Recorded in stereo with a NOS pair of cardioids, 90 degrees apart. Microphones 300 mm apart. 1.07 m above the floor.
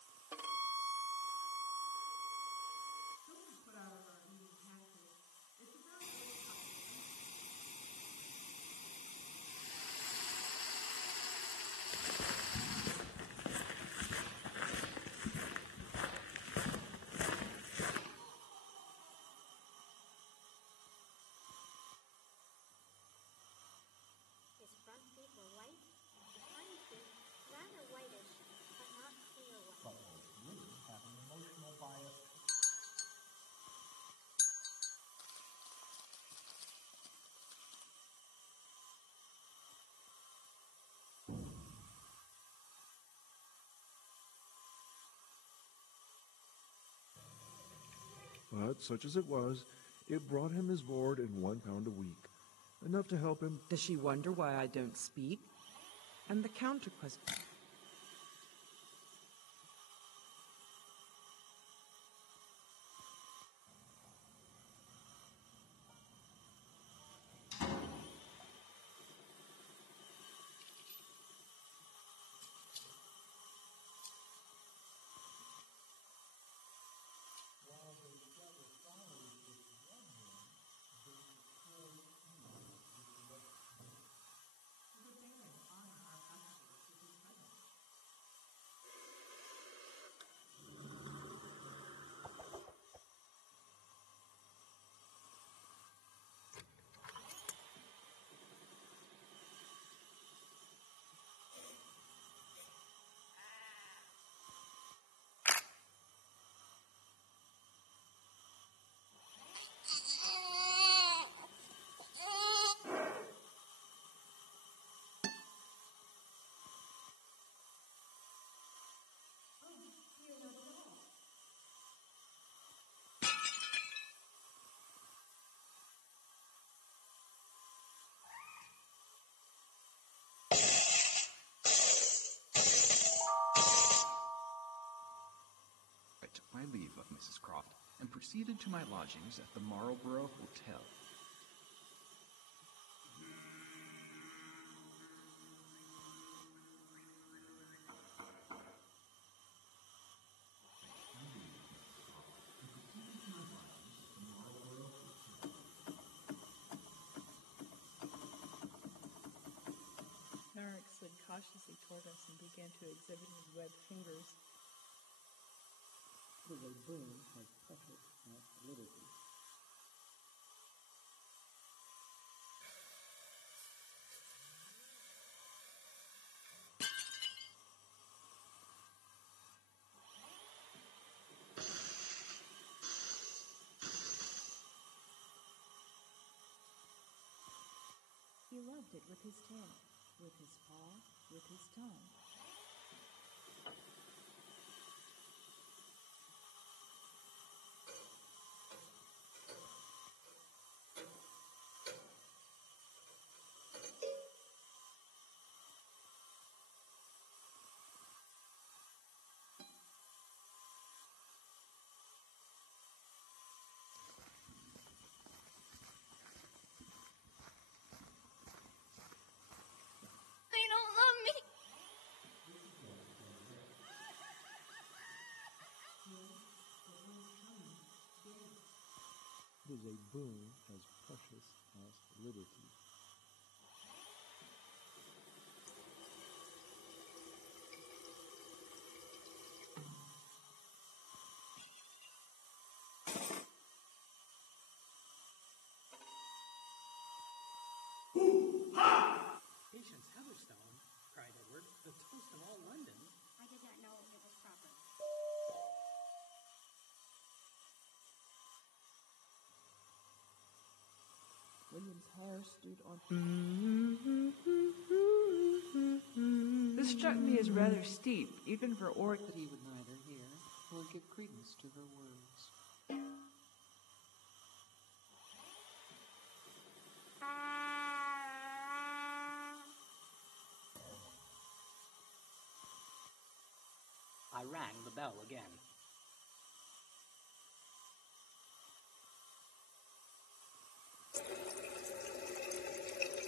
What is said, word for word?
Someone put out our eating pancakes. It's about His front feet were white, his hind feet rather whitish, but not clear white. But we have an emotional bias. But such as it was, it brought him his board and one pound a week. Enough to help him. Does she wonder why I don't speak? And the counter question. While they gather flowers with one hand, they destroy you with the other. To the thing and honor our customers with his presence. I took my leave of Missus Croft and proceeded to my lodgings at the Marlborough Hotel. Narek slid cautiously toward us and began to exhibit his webbed fingers. The burn has perfect solidity. He loved it with his tail, with his paw, with his tongue. It is a boon as precious as liberty. Ooh-ha! Patience Heatherstone, cried Edward, the toast of all London. I did not know it was proper. William's hair stood on. This struck me as rather steep, even for Oric. But he would neither hear nor give credence to her words. I rang the bell again.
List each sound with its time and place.
0.3 s a violin: 5° right, 1.4 m
3.3 s a woman speaking: 45° left, 9.5 m
6.0 s a hiss: 25° left, 3 m
9.5 s a drill: 45° left, 9 m
11.9 s footsteps: 45° left, 4.5 m
18.1 s laughter: 50° right, 9.5 m
24.6 s a woman speaking: straight ahead, 4 m
29.8 s a man speaking: 10° right, 6.5 m
32.5 s a bell: 30° left, 0.7 m
35.2 s crumpling: 70° left, 6.5 m
41.3 s an explosion: 25° right, 5.5 m
47.2 s a running tap: 5° right, 3.5 m
48.5 s a man speaking: 35° left, 0.6 m
53.7 s a woman speaking: 55° right, 0.7 m
57.3 s a camera shutter: 35° left, 3.5 m
63.7 s whispering: straight ahead, 7 m
67.5 s a door slam: 60° left, 6.5 m
70.6 s keys jangling: 25° left, 3 m
77.6 s a man speaking: 10° right, 5.5 m
82.4 s a crack: 60° right, 7 m
84.9 s a woman speaking: 50° right, 10 m
88.8 s breathing: 40° right, 5 m
90.2 s a sliding door: 15° right, 5 m
92.2 s a whoosh: 10° right, 0.9 m
96.5 s a dropped coin: 60° left, 1.8 m
101.5 s a squeak: 35° left, 5.5 m
103.3 s a cat meowing: 50° left, 4.5 m
105.5 s a camera shutter: 5° left, 0.9 m
109.5 s a baby crying: 15° right, 1.0 m
112.8 s a scream: 5° right, 2.5 m
115.2 s a guitar: 45° right, 0.6 m
119.6 s a woman speaking: 55° left, 4.5 m
123.2 s dishes clattering: 60° left, 1.1 m
128.2 s a cat meowing: 70° left, 4 m
130.5 s breaking glass: 25° left, 2.5 m
133.0 s a chime: 10° right, 3 m
136.2 s a man speaking: 65° right, 1.6 m
143.0 s singing: 70° left, 8.5 m
147.9 s knocking: 15° right, 6.5 m
150.8 s a man speaking: 65° right, 9.5 m
155.4 s keys jangling: 65° left, 0.9 m
160.5 s a woman speaking: 30° left, 1.1 m
166.5 s a man speaking: 20° right, 2.0 m
172.6 s breathing: 35° right, 2 m
176.8 s dishes clattering: 45° left, 0.8 m
181.6 s breaking glass: 65° right, 5.5 m
188.5 s a woman speaking: 25° right, 1.5 m
193.7 s a piano: 15° left, 1.0 m
197.9 s a rattle: 35° right, 3.5 m
204.0 s a cowbell: 20° right, 2.5 m
209.6 s a guitar: 65° right, 2.5 m
213.9 s footsteps: 65° right, 3.5 m
220.5 s crying: 25° left, 0.5 m
222.4 s a man speaking: 30° right, 9 m
223.8 s laughter: 5° left, 7 m
226.1 s a woman speaking: 30° left, 8.5 m
229.7 s a man speaking: 20° left, 0.8 m
235.7 s a running tap: 65° left, 6.5 m
239.8 s a snare drum: 45° right, 4 m
241.6 s dishes clattering: 20° left, 4.5 m
243.1 s cutlery clinking: 25° left, 0.6 m
245.9 s a violin: straight ahead, 6.5 m
248.2 s a shout: 50° left, 0.6 m
249.7 s a man speaking: 35° right, 2.5 m
253.4 s a woman speaking: 65° left, 3 m
255.0 s a siren: 15° right, 10 m
261.7 s a woman speaking: 15° right, 1.3 m
263.1 s singing: 60° left, 0.9 m
266.8 s a woman speaking: 65° left, 1.4 m
269.3 s a woman speaking: 20° right, 2.5 m
272.9 s a snare drum: 25° left, 0.7 m
277.2 s a trumpet: 5° left, 1.4 m
280.8 s a clunk: 10° left, 2.5 m
284.3 s a man speaking: straight ahead, 2 m
291.1 s a running tap: 30° left, 1.0 m